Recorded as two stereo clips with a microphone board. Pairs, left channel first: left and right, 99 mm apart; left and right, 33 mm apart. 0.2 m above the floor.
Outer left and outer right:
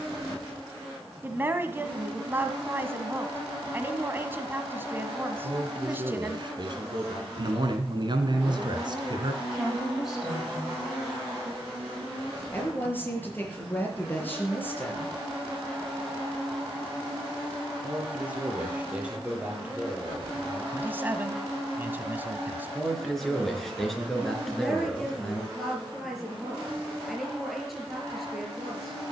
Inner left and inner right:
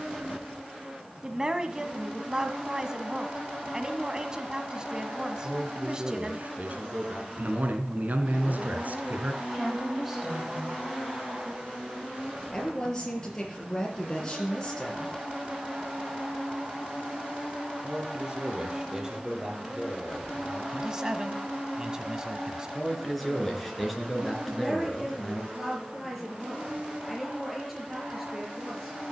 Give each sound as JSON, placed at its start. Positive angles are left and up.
{"t": 1.2, "sound": "a woman speaking", "side_deg": -20, "distance_m": 1.3}
{"t": 5.4, "sound": "a man speaking", "side_deg": -50, "distance_m": 2.0}
{"t": 7.4, "sound": "a man speaking", "side_deg": -50, "distance_m": 2.5}
{"t": 9.4, "sound": "a woman speaking", "side_deg": -5, "distance_m": 9.0}
{"t": 12.5, "sound": "a woman speaking", "side_deg": 20, "distance_m": 4.5}
{"t": 17.8, "sound": "a man speaking", "side_deg": -15, "distance_m": 4.5}
{"t": 20.7, "sound": "a man speaking", "side_deg": -20, "distance_m": 1.1}
{"t": 22.8, "sound": "a man speaking", "side_deg": 5, "distance_m": 3.5}
{"t": 24.4, "sound": "a woman speaking", "side_deg": 0, "distance_m": 4.0}